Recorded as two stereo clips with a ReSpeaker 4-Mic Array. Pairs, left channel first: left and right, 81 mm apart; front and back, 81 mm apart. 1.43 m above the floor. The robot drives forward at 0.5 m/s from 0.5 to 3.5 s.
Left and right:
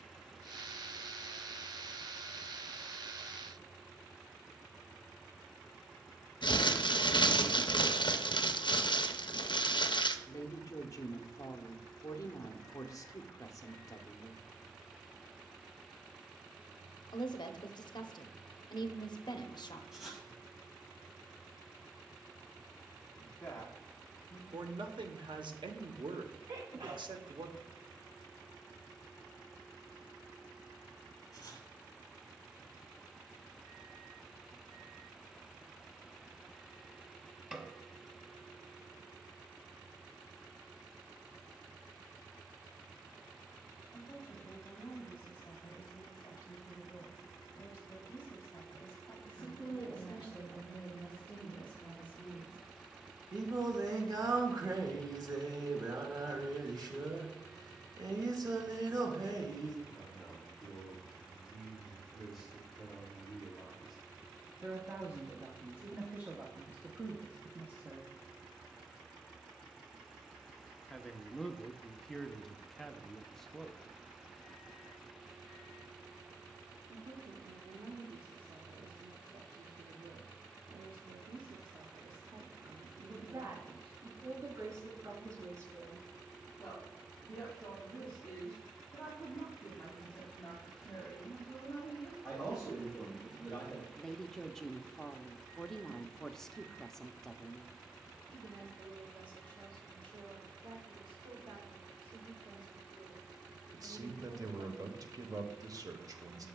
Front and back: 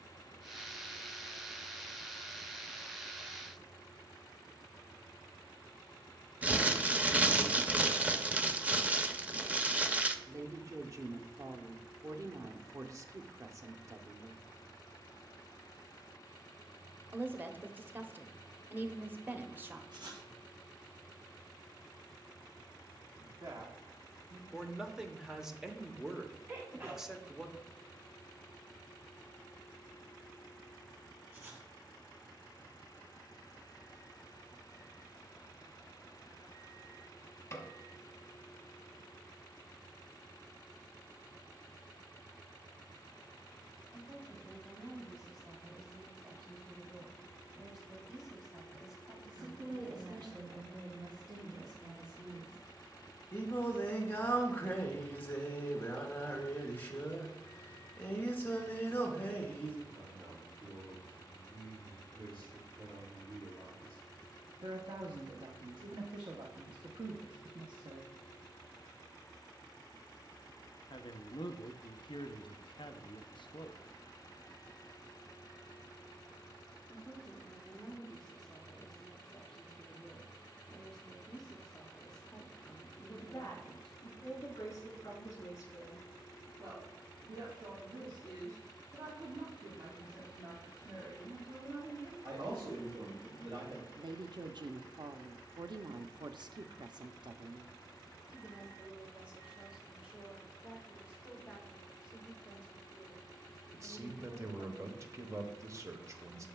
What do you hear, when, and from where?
6.4 s crumpling: 110° left, 0.6 m
10.2 s a woman speaking: 135° left, 0.7 m
17.1 s a woman speaking: 115° left, 0.8 m
19.9 s writing: 175° right, 1.9 m
23.2 s a man speaking: 160° left, 1.2 m
24.5 s a man speaking: 95° right, 0.9 m
26.5 s a sneeze: 120° right, 0.8 m
31.3 s writing: 125° left, 2.5 m
37.5 s a snare drum: 20° right, 1.1 m
43.9 s a woman speaking: 150° left, 3.5 m
49.2 s a woman speaking: 165° right, 3.5 m
53.3 s singing: 65° right, 1.1 m
59.9 s a man speaking: 175° right, 3 m
64.6 s a man speaking: 155° right, 0.8 m
70.9 s a man speaking: 5° left, 0.6 m
76.9 s a woman speaking: 80° right, 0.9 m
83.1 s a woman speaking: 45° right, 3.5 m
86.6 s a woman speaking: 170° left, 2.5 m
92.2 s a man speaking: 170° right, 2.5 m
94.0 s a woman speaking: 175° left, 0.6 m
98.3 s a woman speaking: 105° right, 1.9 m
103.7 s a man speaking: 130° right, 1.0 m